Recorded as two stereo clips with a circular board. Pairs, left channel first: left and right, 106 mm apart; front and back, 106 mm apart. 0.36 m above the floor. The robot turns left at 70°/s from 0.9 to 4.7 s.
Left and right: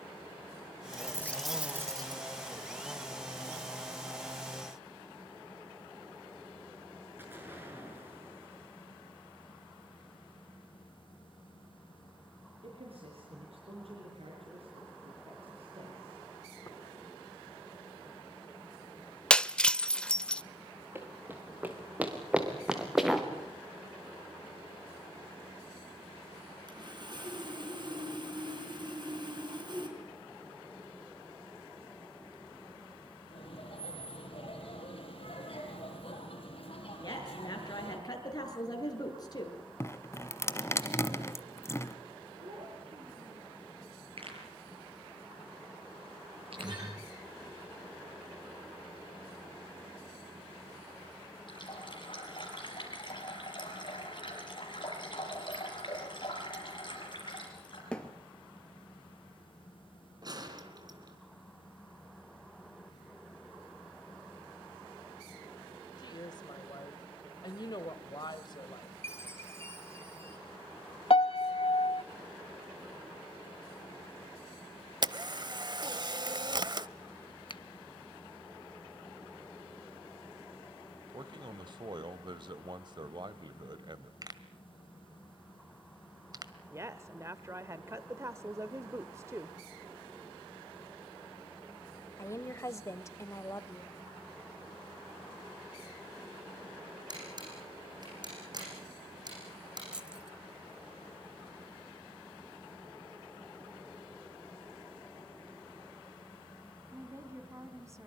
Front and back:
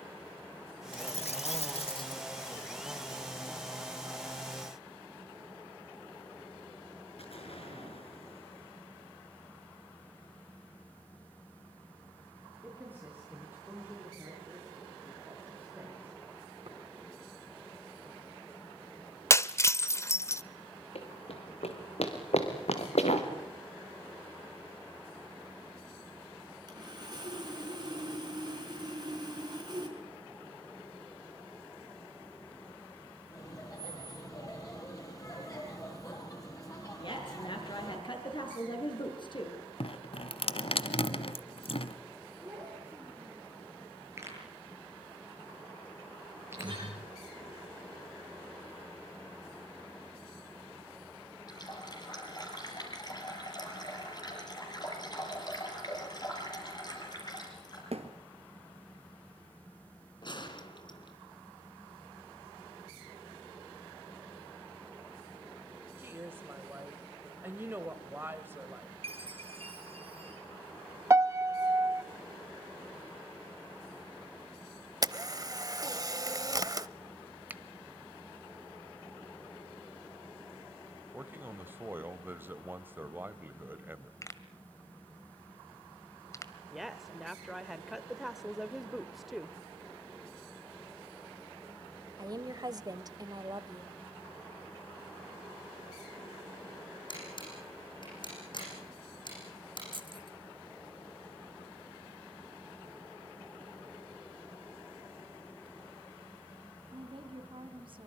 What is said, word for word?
Cut the tassels of his boots, too. Yes, my wife. And you know what wives are like. Working on the soil lives at once their livelihood and their... Yes, and after I had cut the tassels of his boots, too. I am your husband, and I love you. I beg your pardon, sir.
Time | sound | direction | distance
0.9 | a dropped coin | 40° left | 3.5 m
7.2 | an explosion | 20° right | 6 m
12.6 | a man speaking | 110° right | 5 m
16.6 | tapping | 145° left | 4 m
19.3 | breaking glass | 20° left | 0.6 m
20.9 | running footsteps | 20° right | 4 m
26.7 | sawing | 130° right | 5.5 m
33.3 | laughter | 60° left | 9 m
37.0 | a woman speaking | 40° left | 6.5 m
39.8 | dripping | 25° left | 1.1 m
42.4 | a child speaking | 105° right | 5.5 m
44.2 | a pop | 115° right | 8.5 m
46.6 | a guitar | 135° right | 9 m
51.5 | a running tap | 50° left | 6 m
57.9 | a thud | 170° left | 2.5 m
60.2 | a gunshot | 40° right | 3.5 m
66.0 | a woman speaking | 115° left | 1.5 m
69.0 | a chime | 155° left | 2 m
71.1 | a piano | 120° left | 0.6 m
75.0 | a camera shutter | 130° right | 0.6 m
77.5 | a finger snap | 110° left | 1.0 m
81.1 | a man speaking | 115° right | 1.3 m
84.2 | a pop | 50° right | 1.7 m
86.7 | a woman speaking | 95° right | 0.8 m
92.2 | a woman speaking | 145° left | 1.2 m
97.1 | a camera shutter | 45° right | 9.5 m
99.9 | keys jangling | 165° right | 1.3 m
106.9 | a woman speaking | 150° right | 3 m